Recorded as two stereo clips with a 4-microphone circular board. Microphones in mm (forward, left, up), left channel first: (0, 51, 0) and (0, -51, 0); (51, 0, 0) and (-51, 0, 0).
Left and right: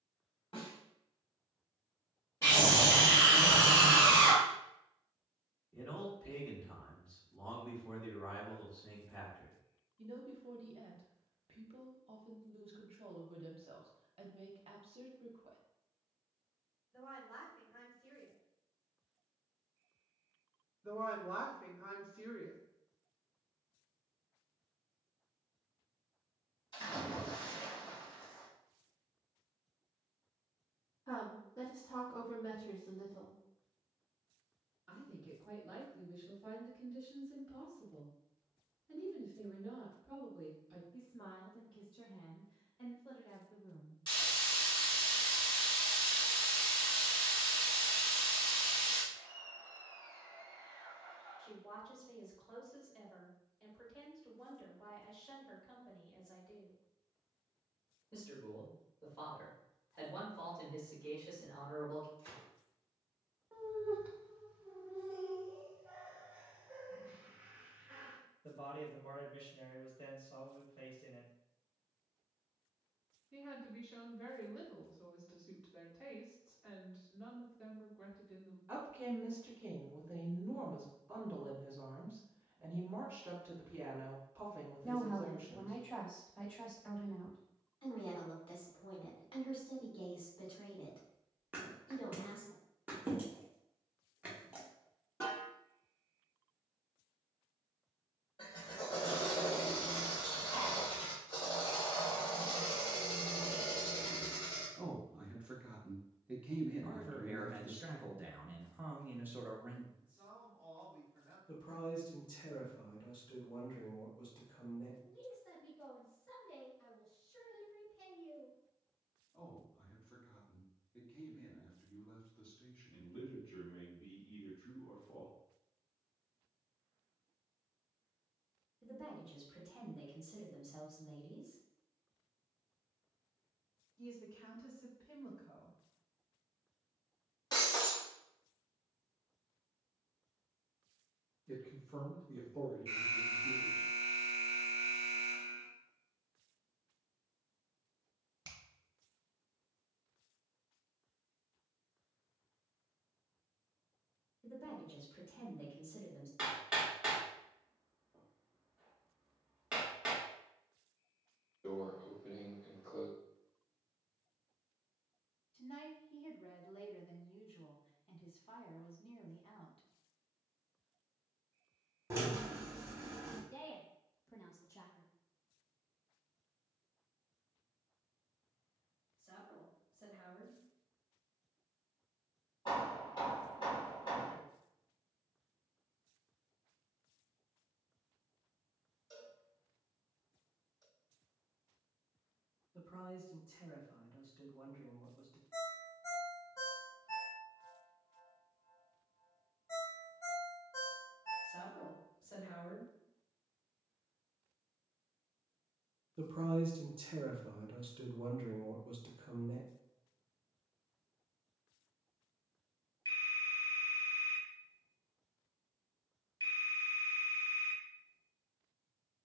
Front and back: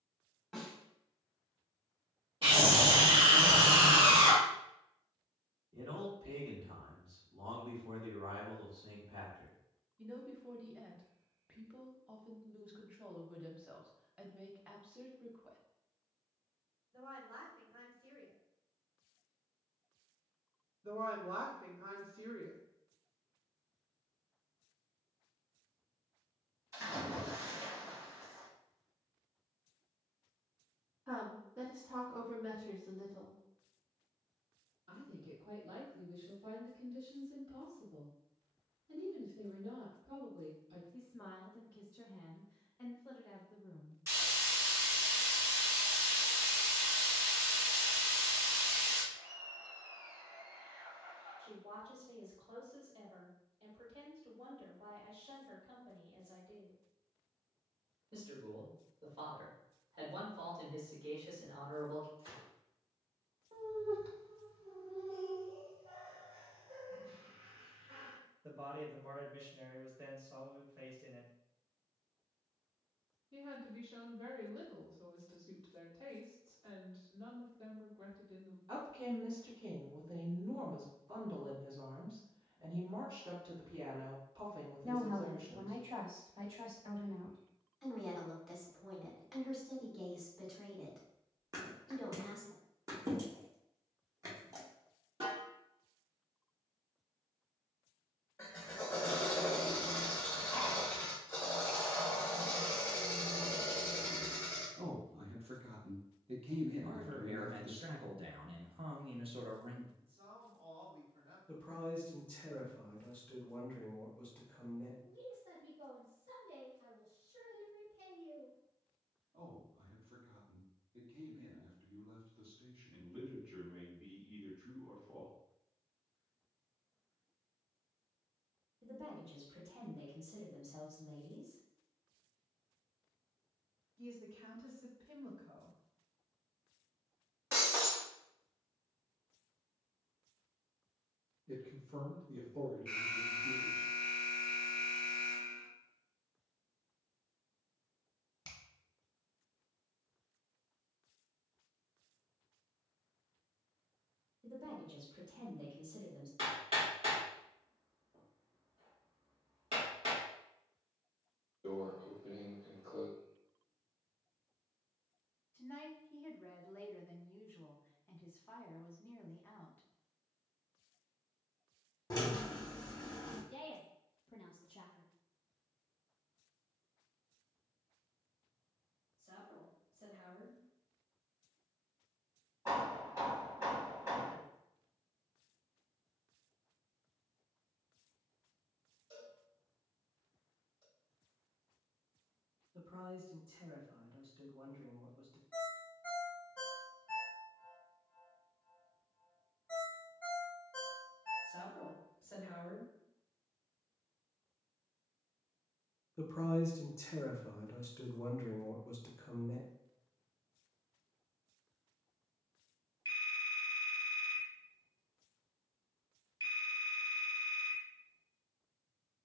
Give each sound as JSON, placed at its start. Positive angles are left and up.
{"t": 0.5, "sound": "a snare drum", "azimuth_deg": 90, "distance_m": 1.1}
{"t": 2.4, "sound": "a scream", "azimuth_deg": 150, "distance_m": 1.4}
{"t": 5.7, "sound": "a man speaking", "azimuth_deg": 165, "distance_m": 1.8}
{"t": 10.0, "sound": "a woman speaking", "azimuth_deg": -105, "distance_m": 0.6}
{"t": 16.9, "sound": "a woman speaking", "azimuth_deg": 170, "distance_m": 1.9}
{"t": 20.8, "sound": "a woman speaking", "azimuth_deg": -165, "distance_m": 1.2}
{"t": 26.7, "sound": "a splash", "azimuth_deg": 125, "distance_m": 1.3}
{"t": 31.1, "sound": "a woman speaking", "azimuth_deg": 125, "distance_m": 0.7}
{"t": 34.9, "sound": "a woman speaking", "azimuth_deg": -175, "distance_m": 1.9}
{"t": 40.9, "sound": "a woman speaking", "azimuth_deg": 50, "distance_m": 0.6}
{"t": 44.1, "sound": "frying", "azimuth_deg": 125, "distance_m": 1.1}
{"t": 49.1, "sound": "laughter", "azimuth_deg": 145, "distance_m": 1.1}
{"t": 51.4, "sound": "a woman speaking", "azimuth_deg": 175, "distance_m": 1.5}
{"t": 58.1, "sound": "a man speaking", "azimuth_deg": 160, "distance_m": 1.7}
{"t": 62.2, "sound": "a gunshot", "azimuth_deg": 150, "distance_m": 1.6}
{"t": 63.5, "sound": "laughter", "azimuth_deg": -165, "distance_m": 0.8}
{"t": 68.4, "sound": "a man speaking", "azimuth_deg": 120, "distance_m": 1.0}
{"t": 73.3, "sound": "a woman speaking", "azimuth_deg": -175, "distance_m": 1.9}
{"t": 78.7, "sound": "a woman speaking", "azimuth_deg": -155, "distance_m": 1.4}
{"t": 84.8, "sound": "a woman speaking", "azimuth_deg": 165, "distance_m": 1.8}
{"t": 87.8, "sound": "a woman speaking", "azimuth_deg": 90, "distance_m": 1.1}
{"t": 91.5, "sound": "a thud", "azimuth_deg": -155, "distance_m": 0.7}
{"t": 95.2, "sound": "a snare drum", "azimuth_deg": 155, "distance_m": 1.3}
{"t": 98.4, "sound": "a drill", "azimuth_deg": 65, "distance_m": 0.9}
{"t": 104.8, "sound": "a man speaking", "azimuth_deg": -170, "distance_m": 0.7}
{"t": 106.8, "sound": "a man speaking", "azimuth_deg": -160, "distance_m": 0.6}
{"t": 110.0, "sound": "a man speaking", "azimuth_deg": -165, "distance_m": 1.3}
{"t": 111.5, "sound": "a man speaking", "azimuth_deg": 70, "distance_m": 1.0}
{"t": 115.0, "sound": "a woman speaking", "azimuth_deg": 175, "distance_m": 1.5}
{"t": 119.3, "sound": "a man speaking", "azimuth_deg": 165, "distance_m": 1.3}
{"t": 122.9, "sound": "a man speaking", "azimuth_deg": 110, "distance_m": 0.8}
{"t": 128.8, "sound": "a woman speaking", "azimuth_deg": 180, "distance_m": 1.9}
{"t": 134.0, "sound": "a woman speaking", "azimuth_deg": 160, "distance_m": 1.9}
{"t": 137.5, "sound": "breaking glass", "azimuth_deg": 125, "distance_m": 0.7}
{"t": 141.5, "sound": "a man speaking", "azimuth_deg": 180, "distance_m": 1.0}
{"t": 142.8, "sound": "an alarm", "azimuth_deg": -80, "distance_m": 0.5}
{"t": 148.4, "sound": "a finger snap", "azimuth_deg": -45, "distance_m": 0.6}
{"t": 154.4, "sound": "a woman speaking", "azimuth_deg": 150, "distance_m": 1.2}
{"t": 156.4, "sound": "hammering", "azimuth_deg": -170, "distance_m": 1.4}
{"t": 161.6, "sound": "a microwave", "azimuth_deg": 165, "distance_m": 1.3}
{"t": 165.5, "sound": "a woman speaking", "azimuth_deg": 70, "distance_m": 0.6}
{"t": 172.1, "sound": "a drill", "azimuth_deg": -35, "distance_m": 0.7}
{"t": 173.5, "sound": "a woman speaking", "azimuth_deg": 30, "distance_m": 0.6}
{"t": 179.2, "sound": "a woman speaking", "azimuth_deg": -160, "distance_m": 1.0}
{"t": 182.7, "sound": "hammering", "azimuth_deg": 125, "distance_m": 1.3}
{"t": 189.1, "sound": "a cowbell", "azimuth_deg": 180, "distance_m": 2.0}
{"t": 192.7, "sound": "a man speaking", "azimuth_deg": 155, "distance_m": 2.0}
{"t": 195.5, "sound": "a ringtone", "azimuth_deg": 60, "distance_m": 0.5}
{"t": 201.4, "sound": "a woman speaking", "azimuth_deg": 65, "distance_m": 1.1}
{"t": 206.2, "sound": "a man speaking", "azimuth_deg": -60, "distance_m": 0.5}
{"t": 213.1, "sound": "a phone ringing", "azimuth_deg": 45, "distance_m": 0.7}